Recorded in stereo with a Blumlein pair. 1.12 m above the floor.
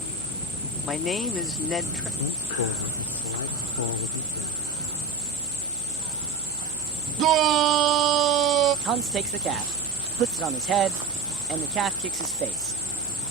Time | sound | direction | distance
0.8 | a man speaking | 20° left | ?
2.2 | a man speaking | 65° left | ?
7.2 | a shout | 35° right | ?
8.8 | a man speaking | 30° right | ?